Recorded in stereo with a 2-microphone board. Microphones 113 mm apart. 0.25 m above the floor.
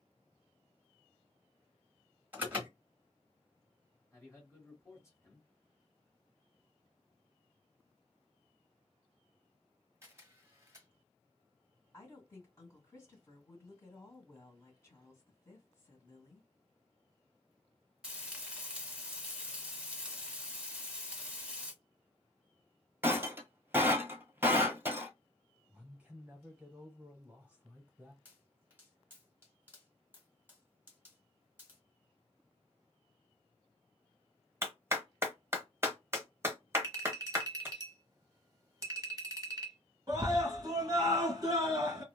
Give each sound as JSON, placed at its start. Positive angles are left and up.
{"t": 2.3, "sound": "an alarm", "side_deg": -15, "distance_m": 1.3}
{"t": 4.1, "sound": "a man speaking", "side_deg": 25, "distance_m": 1.5}
{"t": 10.0, "sound": "a camera shutter", "side_deg": -20, "distance_m": 1.2}
{"t": 11.9, "sound": "a woman speaking", "side_deg": 25, "distance_m": 1.9}
{"t": 18.0, "sound": "frying", "side_deg": -10, "distance_m": 1.2}
{"t": 23.0, "sound": "breaking glass", "side_deg": -20, "distance_m": 1.0}
{"t": 25.7, "sound": "a man speaking", "side_deg": -10, "distance_m": 1.2}
{"t": 28.2, "sound": "a pop", "side_deg": -15, "distance_m": 1.6}
{"t": 34.6, "sound": "a clap", "side_deg": -20, "distance_m": 0.8}
{"t": 36.8, "sound": "a clink", "side_deg": -30, "distance_m": 0.9}
{"t": 40.1, "sound": "a scream", "side_deg": -30, "distance_m": 1.1}